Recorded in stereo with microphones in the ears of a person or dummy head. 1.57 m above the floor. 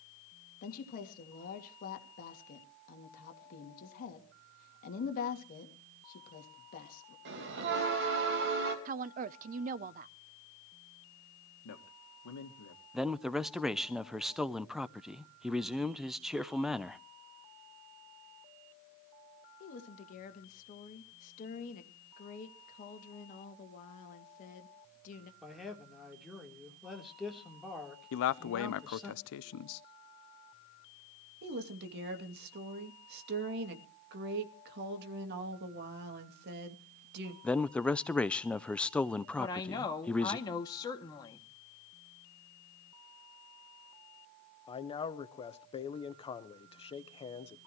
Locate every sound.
0.6 s a woman speaking: 45° left (ahead or behind), 2.5 m
7.2 s a bell: 70° right (ahead or behind), 4 m
8.8 s a woman speaking: 40° right (ahead or behind), 0.6 m
11.6 s a man speaking: 80° left, 1.8 m
12.9 s a man speaking: 5° left (ahead or behind), 0.7 m
19.6 s a woman speaking: 40° left (ahead or behind), 2.5 m
25.4 s a man speaking: 5° right (ahead or behind), 3.5 m
28.1 s a man speaking: 70° left (ahead or behind), 0.7 m
31.4 s a woman speaking: 60° right (ahead or behind), 2.5 m
37.4 s a man speaking: 10° left (ahead or behind), 0.6 m
39.4 s a woman speaking: 20° left (ahead or behind), 2 m
44.7 s a man speaking: 30° left (ahead or behind), 1.2 m